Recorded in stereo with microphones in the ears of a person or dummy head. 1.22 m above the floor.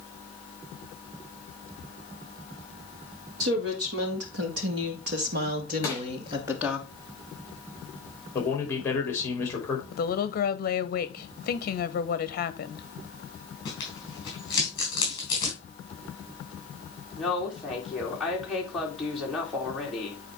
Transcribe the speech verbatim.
Sir Richmond continued to smile dimly at the doctor. But won't it be better to see Mister Kirk? The little grub lay awake, thinking over what had happened. No, thank you. I pay club dues enough already.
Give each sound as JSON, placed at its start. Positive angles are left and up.
{"t": 3.4, "sound": "a woman speaking", "side_deg": -75, "distance_m": 2.5}
{"t": 5.8, "sound": "crushing", "side_deg": 20, "distance_m": 4.5}
{"t": 8.3, "sound": "a man speaking", "side_deg": 15, "distance_m": 3.0}
{"t": 9.9, "sound": "a woman speaking", "side_deg": 45, "distance_m": 0.9}
{"t": 13.7, "sound": "tearing paper", "side_deg": 25, "distance_m": 4.0}
{"t": 17.2, "sound": "a woman speaking", "side_deg": 0, "distance_m": 3.0}